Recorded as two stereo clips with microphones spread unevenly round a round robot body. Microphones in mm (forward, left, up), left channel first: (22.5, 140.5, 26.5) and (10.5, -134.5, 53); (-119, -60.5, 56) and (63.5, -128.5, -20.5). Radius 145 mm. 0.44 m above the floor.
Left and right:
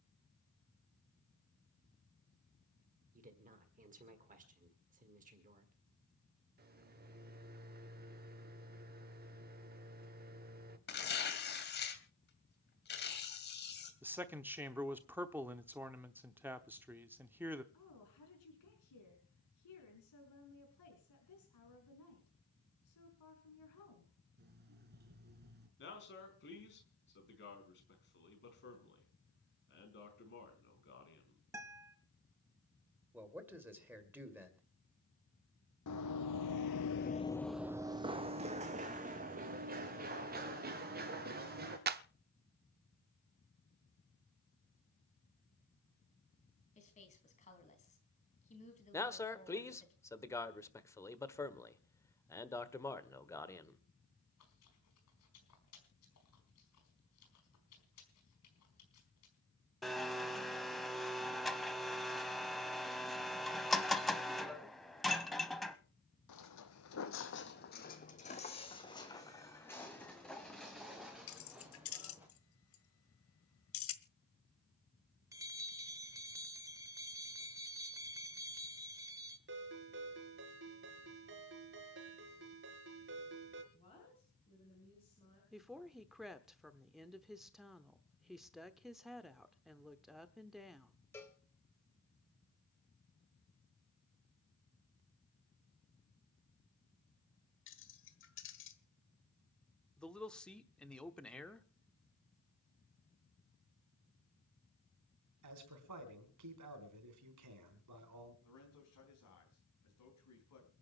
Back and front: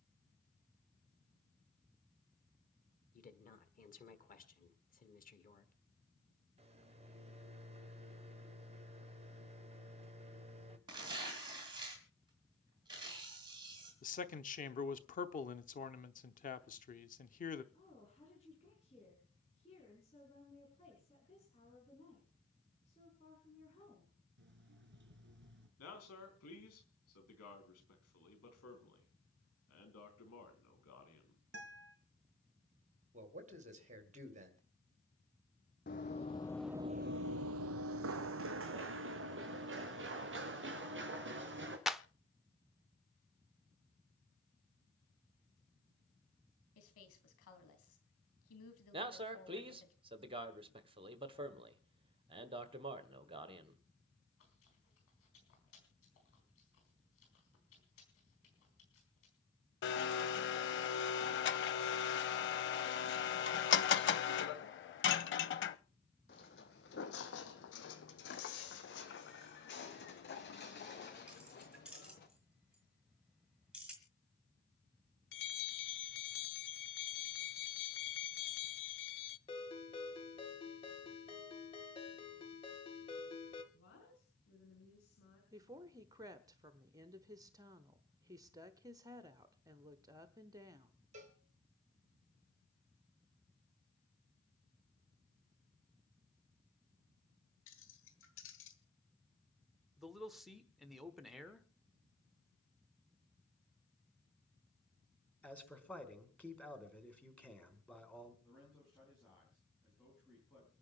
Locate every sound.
3.1 s a woman speaking: 150° right, 1.8 m
6.6 s a microwave: 40° right, 1.4 m
10.9 s tearing paper: 40° left, 2.5 m
14.0 s a man speaking: 175° right, 0.9 m
17.7 s a woman speaking: 90° left, 5 m
24.4 s an alarm clock: 40° right, 2.5 m
25.8 s a man speaking: 135° left, 4.5 m
31.5 s a guitar: 10° right, 2 m
33.1 s a man speaking: 10° right, 2.5 m
35.9 s running footsteps: 115° left, 1.2 m; by 41.8 s 40° right, 4.5 m
41.9 s a clap: 70° right, 0.8 m
46.8 s a woman speaking: 150° left, 3 m
48.9 s a man speaking: 15° left, 1.3 m
54.4 s chewing: 115° left, 4.5 m
59.8 s a blender: straight behind, 0.7 m
66.3 s footsteps: 115° left, 1.5 m; by 72.3 s 175° right, 4 m
71.3 s keys jangling: 60° left, 1.5 m
75.3 s a bell: 175° right, 0.8 m
79.5 s a ringtone: 140° right, 3 m
83.7 s a woman speaking: 155° left, 6.5 m
85.5 s a woman speaking: straight ahead, 0.9 m
91.1 s a cowbell: 10° left, 2 m
97.7 s keys jangling: 120° left, 1.6 m
100.0 s a man speaking: 15° left, 1.1 m
105.4 s a man speaking: 115° right, 4 m
108.4 s a man speaking: 80° left, 4.5 m